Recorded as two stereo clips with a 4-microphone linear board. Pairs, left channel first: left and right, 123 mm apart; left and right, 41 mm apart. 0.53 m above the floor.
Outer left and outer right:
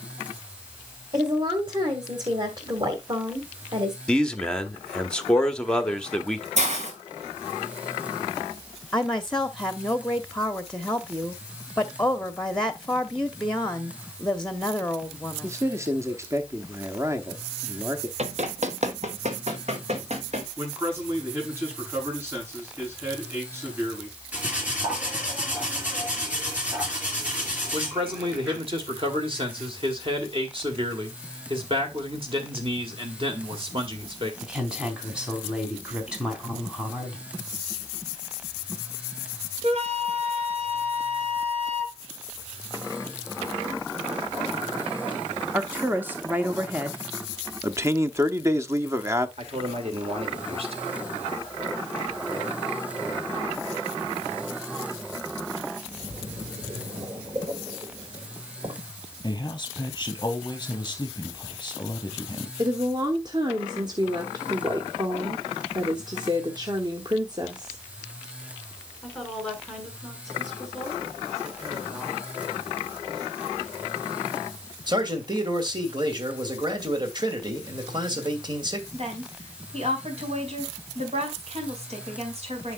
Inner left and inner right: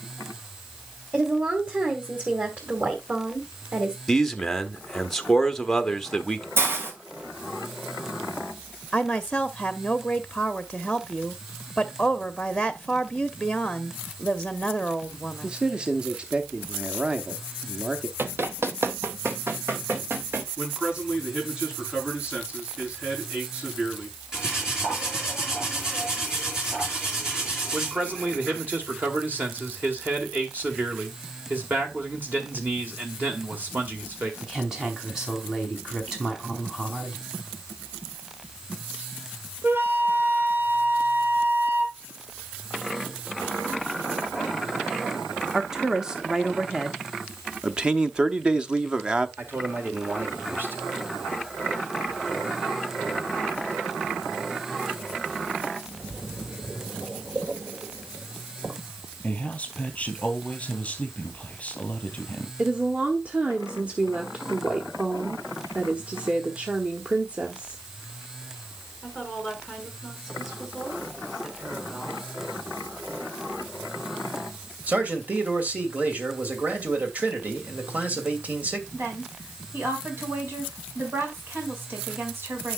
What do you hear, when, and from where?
1.1 s a woman speaking: 40° right (ahead or behind), 2 m
4.1 s a man speaking: 5° left (ahead or behind), 1.0 m
6.6 s a hiss: 65° right (ahead or behind), 3 m
8.9 s a woman speaking: 5° left (ahead or behind), 0.9 m
15.4 s a man speaking: 20° right (ahead or behind), 1.0 m
18.2 s running footsteps: 65° right (ahead or behind), 1.0 m; by 20.5 s 60° right (ahead or behind), 3 m
20.6 s a man speaking: 15° right (ahead or behind), 6.5 m
24.3 s cutlery clinking: 10° right (ahead or behind), 5 m
27.7 s a man speaking: 45° right (ahead or behind), 2 m
34.4 s a woman speaking: 10° right (ahead or behind), 4 m
39.6 s a flute: 55° right (ahead or behind), 1.8 m
45.5 s a woman speaking: 15° right (ahead or behind), 0.9 m
47.6 s a man speaking: 20° right (ahead or behind), 0.7 m
49.4 s a man speaking: 50° right (ahead or behind), 2 m
55.9 s a splash: 35° right (ahead or behind), 2.0 m
59.2 s a man speaking: 35° left (ahead or behind), 3 m
62.6 s a woman speaking: 35° right (ahead or behind), 1.2 m
69.0 s a woman speaking: centre (ahead or behind), 4.5 m
74.9 s a man speaking: 35° right (ahead or behind), 2.5 m
78.9 s a woman speaking: 55° right (ahead or behind), 5 m